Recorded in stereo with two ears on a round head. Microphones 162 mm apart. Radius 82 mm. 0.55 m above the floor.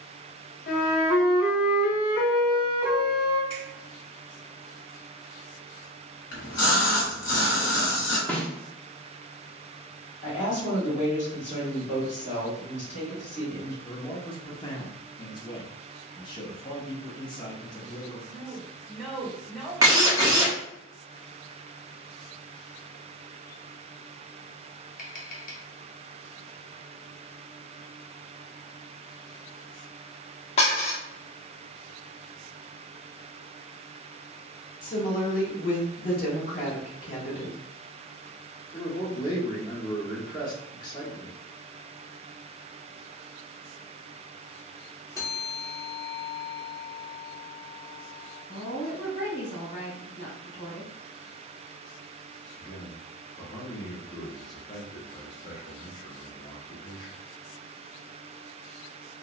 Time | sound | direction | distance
0.7 | a flute | 55° left (ahead or behind) | 1.4 m
3.5 | a finger snap | 55° left (ahead or behind) | 1.7 m
6.3 | a splash | 70° left (ahead or behind) | 1.0 m
8.3 | a snare drum | 10° left (ahead or behind) | 0.7 m
10.2 | a woman speaking | 45° left (ahead or behind) | 1.5 m
13.8 | a man speaking | 25° left (ahead or behind) | 0.7 m
18.3 | a woman speaking | centre (ahead or behind) | 1.1 m
19.8 | a drill | 20° right (ahead or behind) | 1.1 m
25.0 | tapping | 45° left (ahead or behind) | 0.6 m
30.6 | dishes clattering | 35° left (ahead or behind) | 0.6 m
34.8 | a woman speaking | 50° left (ahead or behind) | 1.4 m
38.7 | a man speaking | 25° left (ahead or behind) | 1.0 m
45.1 | a bell | 20° left (ahead or behind) | 0.9 m
48.5 | a woman speaking | 40° left (ahead or behind) | 1.8 m
52.6 | a man speaking | 25° left (ahead or behind) | 0.7 m